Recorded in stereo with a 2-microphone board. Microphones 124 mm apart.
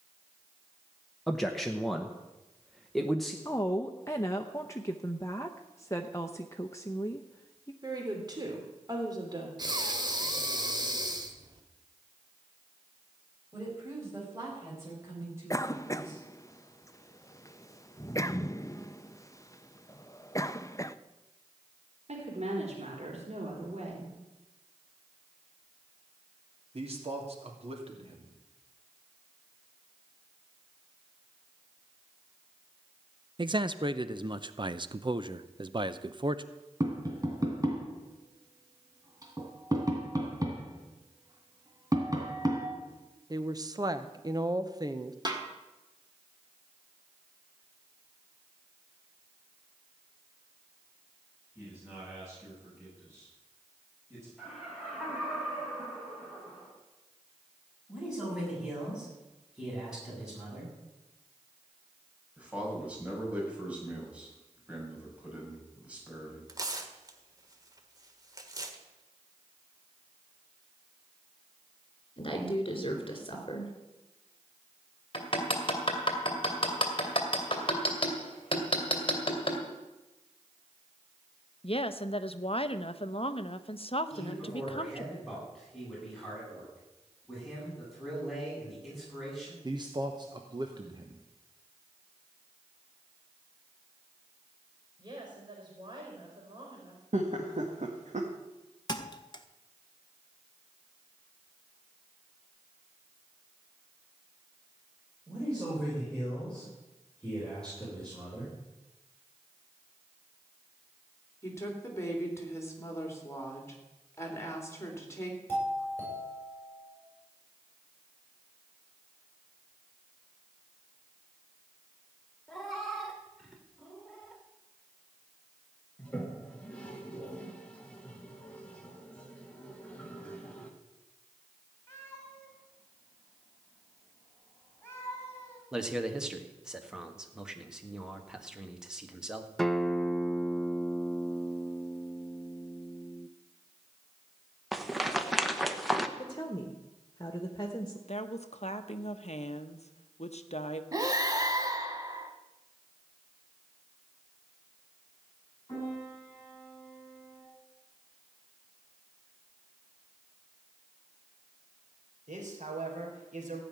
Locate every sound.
1.3 s a man speaking: centre (ahead or behind), 0.9 m
3.5 s a woman speaking: 25° left (ahead or behind), 0.7 m
7.8 s a woman speaking: 35° right (ahead or behind), 3 m
9.6 s breathing: 35° right (ahead or behind), 1.3 m
13.5 s a woman speaking: 20° right (ahead or behind), 4 m
15.5 s a cough: 25° left (ahead or behind), 0.7 m
22.1 s a woman speaking: 60° right (ahead or behind), 4 m
26.7 s a man speaking: 55° right (ahead or behind), 3 m
33.4 s a man speaking: 40° right (ahead or behind), 0.6 m
36.8 s tapping: 30° right (ahead or behind), 3 m
43.3 s a woman speaking: 30° right (ahead or behind), 0.8 m
45.2 s a snare drum: 35° right (ahead or behind), 1.8 m
51.5 s a man speaking: 5° right (ahead or behind), 7 m
54.4 s laughter: centre (ahead or behind), 7 m
57.9 s a man speaking: 5° right (ahead or behind), 7.5 m
62.4 s a man speaking: 10° right (ahead or behind), 5.5 m
66.5 s tearing paper: 30° right (ahead or behind), 1.7 m
72.2 s a woman speaking: 45° left (ahead or behind), 3.5 m
75.1 s hammering: 45° left (ahead or behind), 2.5 m
81.6 s a woman speaking: 50° left (ahead or behind), 0.8 m
84.1 s a man speaking: centre (ahead or behind), 9.5 m
89.6 s a man speaking: 35° right (ahead or behind), 1.1 m
95.0 s a woman speaking: 35° right (ahead or behind), 5 m
97.1 s laughter: 70° right (ahead or behind), 1.8 m
98.9 s a thud: 35° left (ahead or behind), 0.9 m
105.3 s a man speaking: 5° left (ahead or behind), 5.5 m
111.4 s a woman speaking: 20° left (ahead or behind), 3.5 m
115.5 s a doorbell: 15° left (ahead or behind), 8 m
122.5 s a cat meowing: 5° left (ahead or behind), 2.0 m
126.0 s a toilet flushing: 10° left (ahead or behind), 2 m
131.9 s a cat meowing: 20° left (ahead or behind), 4 m
135.7 s a man speaking: 5° right (ahead or behind), 1.6 m
139.6 s a guitar: 5° left (ahead or behind), 0.6 m
144.7 s a rattle: centre (ahead or behind), 1.0 m
146.2 s a woman speaking: 30° left (ahead or behind), 1.3 m
148.1 s a woman speaking: 60° left (ahead or behind), 1.0 m
150.9 s breathing: 30° right (ahead or behind), 1.4 m
155.7 s a piano: 25° left (ahead or behind), 9 m
162.3 s a man speaking: 80° right, 4 m